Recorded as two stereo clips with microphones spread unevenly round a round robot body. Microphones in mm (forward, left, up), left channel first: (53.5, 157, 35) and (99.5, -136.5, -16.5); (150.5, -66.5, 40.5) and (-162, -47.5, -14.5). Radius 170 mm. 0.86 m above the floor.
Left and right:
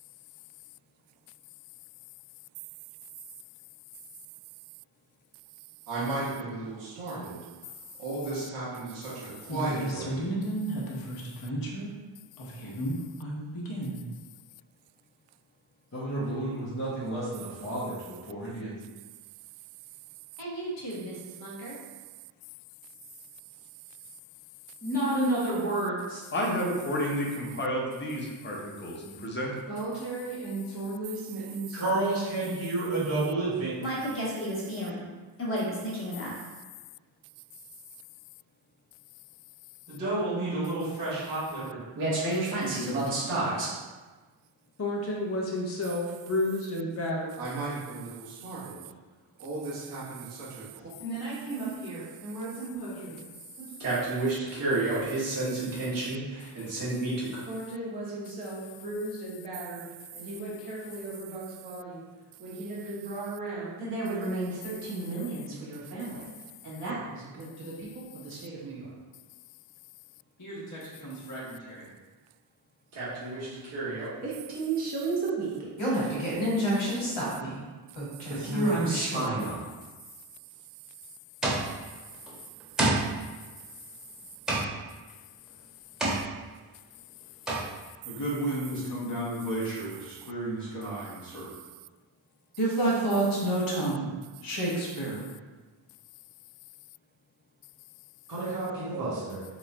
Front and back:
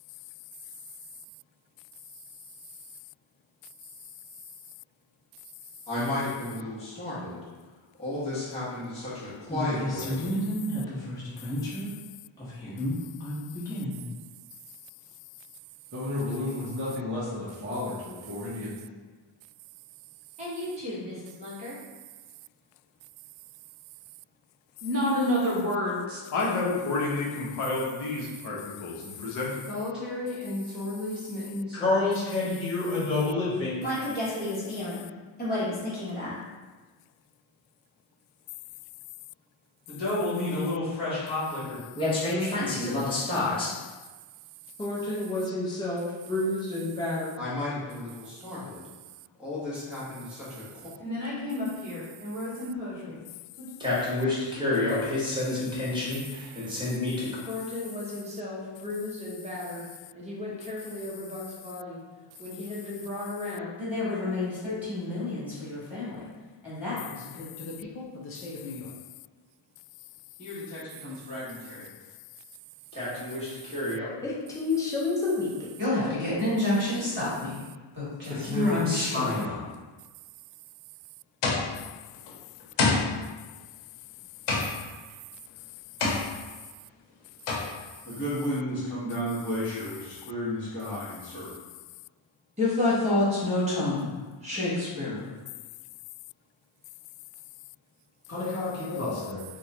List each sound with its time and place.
5.9 s a man speaking: 80° right, 1.0 m
9.5 s a woman speaking: 80° left, 0.8 m
15.9 s a man speaking: 150° left, 0.6 m
20.4 s a woman speaking: 115° left, 0.7 m
24.8 s a woman speaking: 165° left, 0.7 m
26.3 s a man speaking: 40° left, 0.6 m
29.7 s a woman speaking: 135° right, 0.9 m
31.7 s a man speaking: 60° right, 1.8 m
33.8 s a woman speaking: 60° left, 0.9 m
39.9 s a man speaking: 65° right, 1.4 m
42.0 s a man speaking: 85° right, 1.1 m
44.8 s a woman speaking: 80° left, 0.6 m
47.4 s a man speaking: 105° right, 1.1 m
51.0 s a woman speaking: 145° right, 1.0 m
53.8 s a man speaking: 115° right, 1.3 m
57.5 s a woman speaking: 130° right, 0.8 m
63.8 s a woman speaking: 105° right, 1.6 m
67.6 s a man speaking: 55° right, 0.6 m
70.4 s a man speaking: 70° left, 0.8 m
72.9 s a man speaking: 80° right, 1.3 m
74.2 s a woman speaking: 95° right, 0.7 m
75.8 s a woman speaking: 120° left, 1.2 m
78.3 s a man speaking: 135° right, 1.4 m
81.4 s an alarm clock: 5° left, 0.7 m
88.0 s a man speaking: 70° left, 0.7 m
92.6 s a woman speaking: 115° left, 0.7 m
98.3 s a man speaking: 65° right, 1.7 m